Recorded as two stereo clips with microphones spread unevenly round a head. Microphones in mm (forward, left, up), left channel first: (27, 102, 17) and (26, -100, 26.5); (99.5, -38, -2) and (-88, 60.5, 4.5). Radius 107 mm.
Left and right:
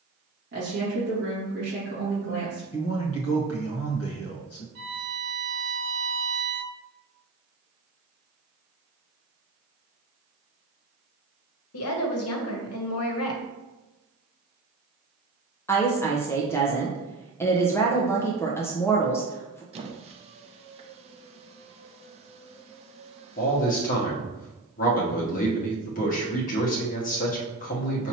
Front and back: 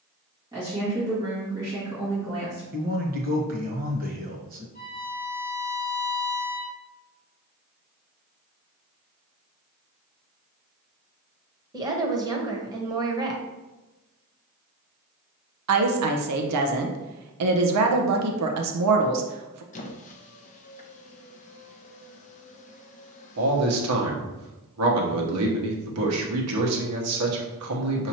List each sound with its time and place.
0.5 s a woman speaking: 135° right, 1.9 m
2.7 s a man speaking: 100° left, 1.2 m
4.8 s a violin: 80° right, 1.3 m
11.7 s a woman speaking: 80° left, 0.9 m
15.7 s a woman speaking: 170° left, 0.6 m
19.7 s a squeak: 60° right, 0.5 m
23.4 s a man speaking: 145° left, 1.1 m